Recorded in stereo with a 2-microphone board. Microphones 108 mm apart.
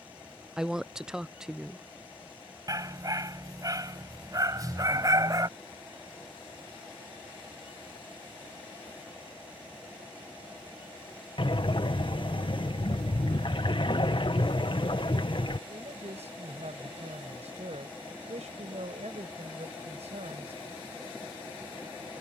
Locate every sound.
0.6 s a woman speaking: 5° right (ahead or behind)
2.7 s a dog barking: 35° right (ahead or behind)
11.4 s breathing: 50° left (ahead or behind)
15.7 s a man speaking: 85° right